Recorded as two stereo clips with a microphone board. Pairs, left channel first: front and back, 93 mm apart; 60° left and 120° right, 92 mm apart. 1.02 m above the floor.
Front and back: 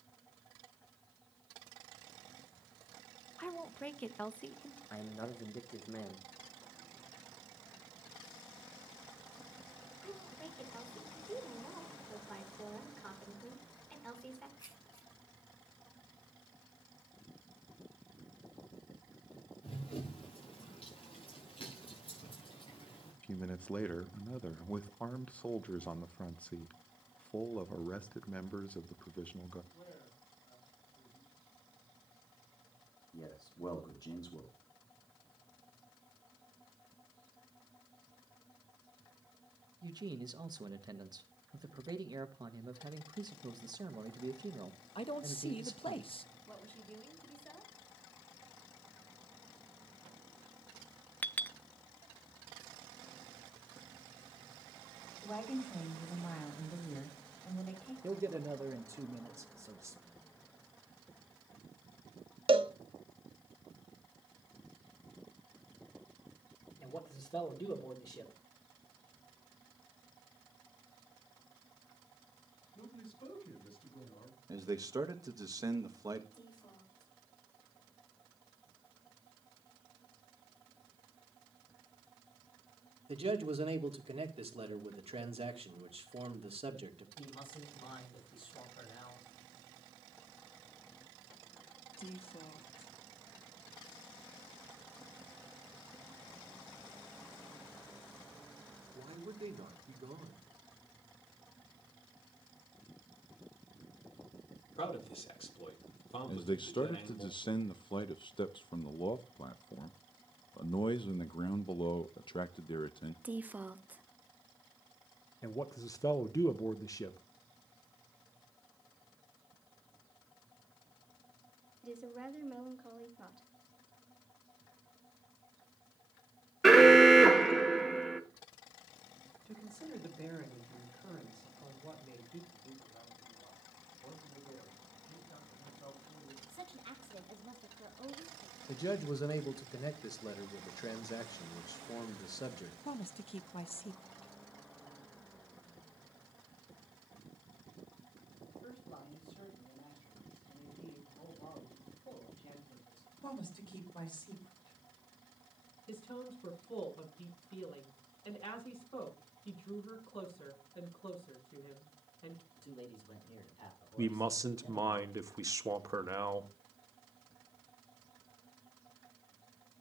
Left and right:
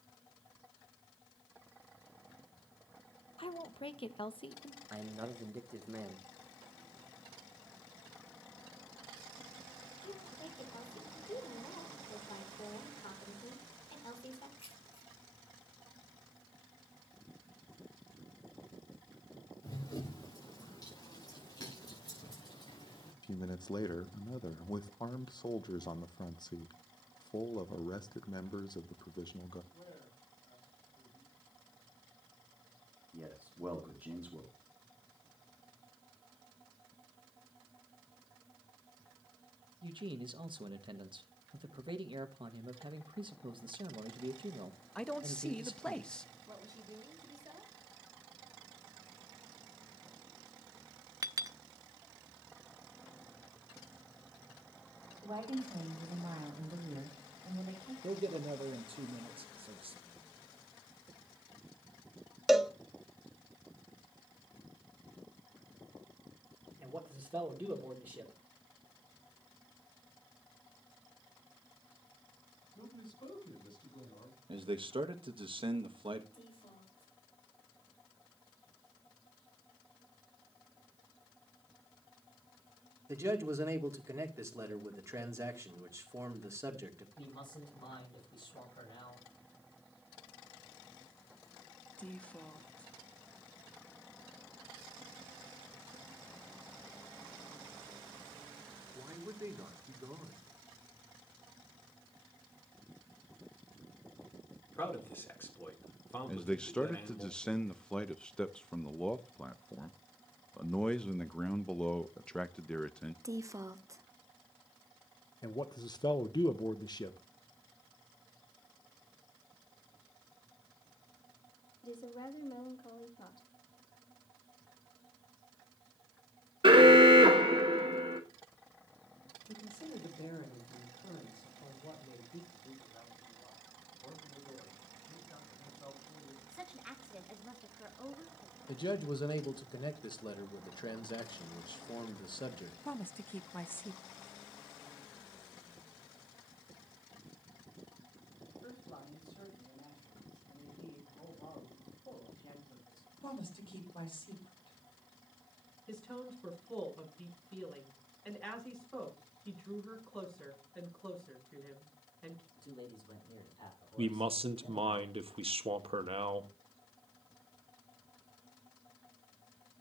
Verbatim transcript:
I won't break it, Elsie. I am not a vindictive man. I won't break it, Elsie. You do know, replied Flora confidently, and Elsie said, A few minutes later, another, with armed soldiers on the front seat, full of arrested members of the Provisional Guard. Yes, well, good James will. Eugene is also in attendance, with the pervading air upon him of having presupposed the ceremony to be a funeral. I don't see the place. What was she doing, Teresa? Wagon train was a mile in the rear, and then a cake. He'll get another in two minutes, so to speak. And what does this fellow do aboard the ship? Nobody spoke here, Mister Glenarm. As they started to descend the flight... Default. The judge was unable to connect this letter with the transaction which formed the subject of... He mustn't mind if we swap her now. Default. Why would they not be gone? Proud of this exploit. Found As they started to descend the flight of steps from the loft platform, a noise in the ground below attracted their attention. Default. And what does this fellow do aboard the ship? It is a rather melancholy thought. To consider the bearing of the occurrence upon what may deeply around the life. Such an accident as must occur over. The judge was unable to connect this letter with the transaction which formed the subject. Promise to keep my secret. First line is certainly an asterisk, and indeed whole volume is full of chances. Promise to keep my secret. His tones were full of deep feeling, and as he spoke, he drew her closer and closer to him. And two ladies went near to pat the horse. We mustn't mind if we swamp her now.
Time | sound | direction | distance
3.4 | a woman speaking | 75° left | 0.8 m
4.9 | a man speaking | 60° right | 1.0 m
10.0 | a woman speaking | 80° left | 3.5 m
14.6 | keys jangling | 45° left | 8 m
19.6 | running footsteps | 10° left | 9 m
23.2 | a man speaking | 70° left | 0.7 m
29.7 | a man speaking | 30° left | 7 m
33.1 | a man speaking | 45° right | 1.9 m
39.8 | a man speaking | 140° right | 1.4 m
45.0 | a man speaking | 20° right | 0.9 m
46.5 | a woman speaking | 70° right | 3 m
51.2 | a clink | 70° right | 0.6 m
55.2 | a woman speaking | 75° right | 2.5 m
58.0 | a man speaking | 120° right | 0.9 m
62.5 | a cowbell | 155° left | 1.0 m
66.8 | a man speaking | 50° right | 2.5 m
72.8 | a man speaking | 25° left | 10 m
74.5 | a man speaking | 130° right | 1.4 m
76.3 | a woman speaking | 45° left | 5.5 m
83.1 | a man speaking | straight behind | 2 m
87.2 | a man speaking | 20° left | 9 m
92.0 | a woman speaking | 15° right | 1.4 m
99.0 | a man speaking | straight behind | 2.0 m
104.8 | a man speaking | 5° right | 3.5 m
106.3 | a man speaking | 20° right | 0.5 m
113.2 | a woman speaking | 120° right | 0.9 m
115.4 | a man speaking | 40° left | 0.7 m
121.8 | a woman speaking | 100° left | 1.9 m
126.6 | an alarm | 90° right | 1.6 m
129.4 | a man speaking | 85° left | 3 m
132.5 | a man speaking | 5° right | 7 m
136.5 | a woman speaking | 160° left | 1.8 m
138.7 | a man speaking | 40° left | 1.3 m
142.8 | a woman speaking | 10° right | 0.6 m
148.5 | a man speaking | 20° left | 5.5 m
153.2 | a woman speaking | 35° left | 5 m
155.9 | a woman speaking | 20° right | 6.5 m
162.6 | a man speaking | 25° left | 7 m
164.0 | a man speaking | 125° right | 1.1 m